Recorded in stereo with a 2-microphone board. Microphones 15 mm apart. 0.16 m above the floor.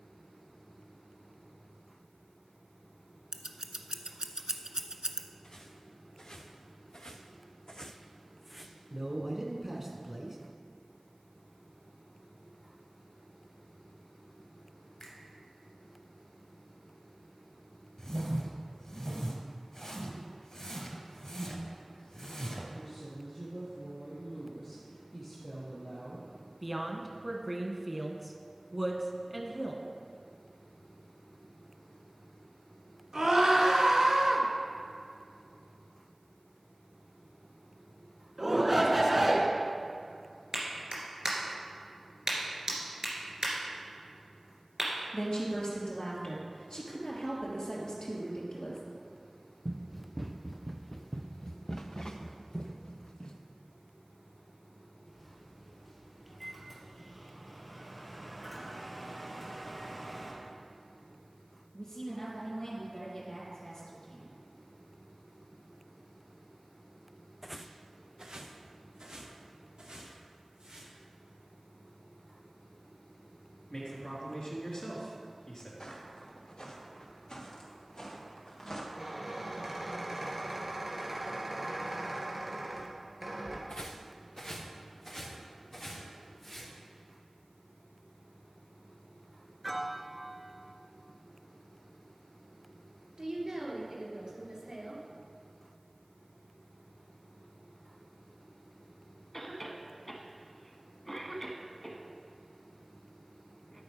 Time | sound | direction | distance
3.3 | scissors | 55° right (ahead or behind) | 0.6 m
5.4 | footsteps | 65° left (ahead or behind) | 2.5 m
8.9 | a man speaking | 25° right (ahead or behind) | 1.4 m
15.0 | a finger snap | 40° left (ahead or behind) | 2 m
18.0 | a whoosh | 45° left (ahead or behind) | 1.8 m
22.7 | a woman speaking | 5° right (ahead or behind) | 3 m
26.6 | a woman speaking | centre (ahead or behind) | 1.2 m
33.1 | a scream | 50° right (ahead or behind) | 2.5 m
38.4 | a shout | 25° right (ahead or behind) | 1.5 m
40.5 | a clap | 35° right (ahead or behind) | 2 m
45.1 | a woman speaking | 65° left (ahead or behind) | 2.5 m
49.6 | running footsteps | 10° right (ahead or behind) | 1.1 m
55.1 | a microwave | centre (ahead or behind) | 2 m
61.7 | a woman speaking | 50° left (ahead or behind) | 3 m
67.4 | footsteps | 5° left (ahead or behind) | 0.6 m
73.7 | a man speaking | 55° left (ahead or behind) | 3 m
75.8 | footsteps | 90° left | 3 m
79.0 | a squeak | 30° right (ahead or behind) | 2 m
83.7 | footsteps | 70° left (ahead or behind) | 0.9 m
89.6 | a piano | centre (ahead or behind) | 0.5 m
93.2 | a woman speaking | 60° right (ahead or behind) | 2.5 m
99.3 | a cough | 20° left (ahead or behind) | 1.0 m